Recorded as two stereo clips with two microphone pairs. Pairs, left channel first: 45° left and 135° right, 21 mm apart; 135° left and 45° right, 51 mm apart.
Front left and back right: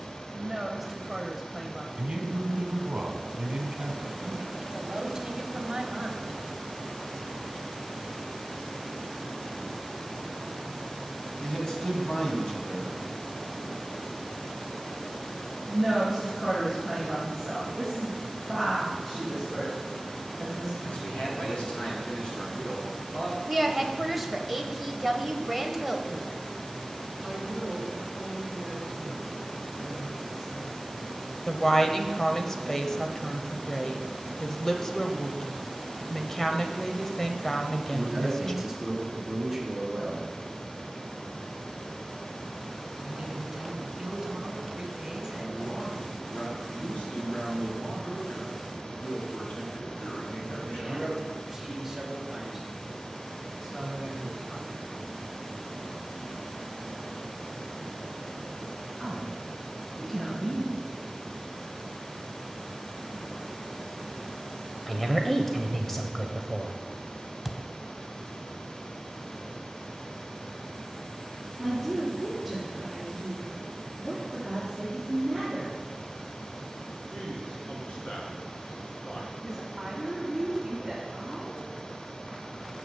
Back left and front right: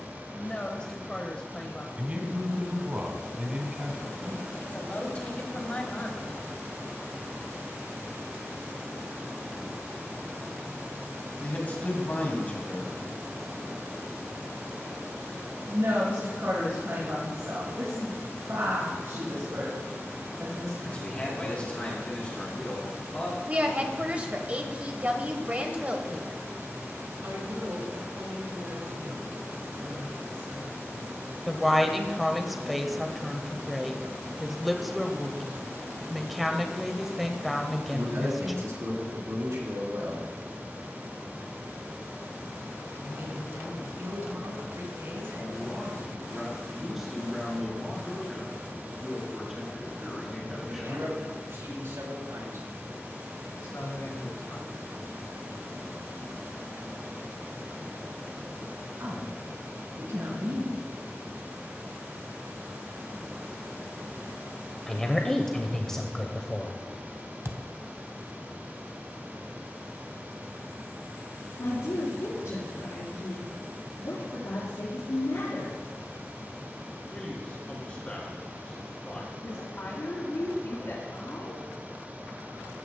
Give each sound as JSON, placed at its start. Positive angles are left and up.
{"t": 0.3, "sound": "a woman speaking", "azimuth_deg": 155, "distance_m": 1.1}
{"t": 2.0, "sound": "a man speaking", "azimuth_deg": -100, "distance_m": 1.8}
{"t": 4.6, "sound": "a woman speaking", "azimuth_deg": 180, "distance_m": 1.7}
{"t": 11.4, "sound": "a man speaking", "azimuth_deg": 90, "distance_m": 2.5}
{"t": 15.7, "sound": "a woman speaking", "azimuth_deg": -40, "distance_m": 3.0}
{"t": 20.8, "sound": "a man speaking", "azimuth_deg": 75, "distance_m": 3.5}
{"t": 23.5, "sound": "a woman speaking", "azimuth_deg": -45, "distance_m": 1.1}
{"t": 27.2, "sound": "a woman speaking", "azimuth_deg": -40, "distance_m": 3.5}
{"t": 31.5, "sound": "a woman speaking", "azimuth_deg": 50, "distance_m": 0.9}
{"t": 37.9, "sound": "a man speaking", "azimuth_deg": -50, "distance_m": 3.0}
{"t": 43.0, "sound": "a man speaking", "azimuth_deg": -70, "distance_m": 2.5}
{"t": 45.4, "sound": "a man speaking", "azimuth_deg": 40, "distance_m": 4.0}
{"t": 50.7, "sound": "a man speaking", "azimuth_deg": -55, "distance_m": 4.0}
{"t": 53.6, "sound": "a man speaking", "azimuth_deg": 120, "distance_m": 3.0}
{"t": 59.0, "sound": "a woman speaking", "azimuth_deg": -35, "distance_m": 2.5}
{"t": 64.9, "sound": "a woman speaking", "azimuth_deg": 90, "distance_m": 0.9}
{"t": 67.5, "sound": "a thud", "azimuth_deg": -40, "distance_m": 0.8}
{"t": 71.6, "sound": "a woman speaking", "azimuth_deg": 130, "distance_m": 4.0}
{"t": 77.1, "sound": "a man speaking", "azimuth_deg": 70, "distance_m": 3.0}
{"t": 79.4, "sound": "a woman speaking", "azimuth_deg": 150, "distance_m": 2.0}